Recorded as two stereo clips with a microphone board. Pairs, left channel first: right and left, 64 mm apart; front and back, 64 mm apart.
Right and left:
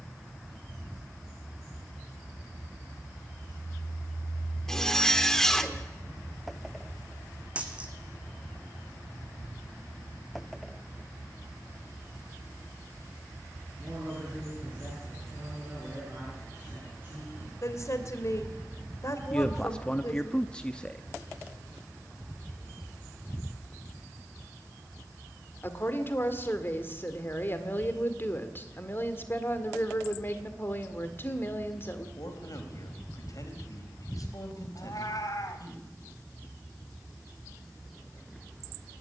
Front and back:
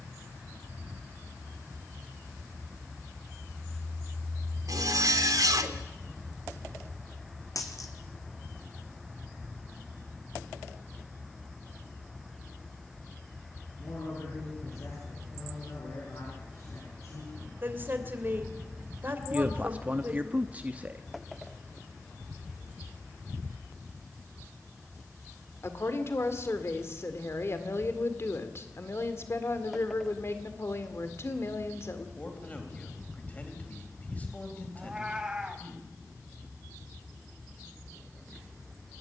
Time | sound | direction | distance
4.7 | a zipper | 170° right | 1.1 m
7.5 | a dropped coin | 20° left | 1.7 m
13.8 | a man speaking | 30° left | 7 m
17.6 | a woman speaking | 125° right | 2.5 m
19.3 | a man speaking | 145° right | 0.7 m
25.6 | a woman speaking | 40° right | 2.0 m
32.2 | a man speaking | 65° right | 3.5 m
34.8 | a cat meowing | 105° right | 1.9 m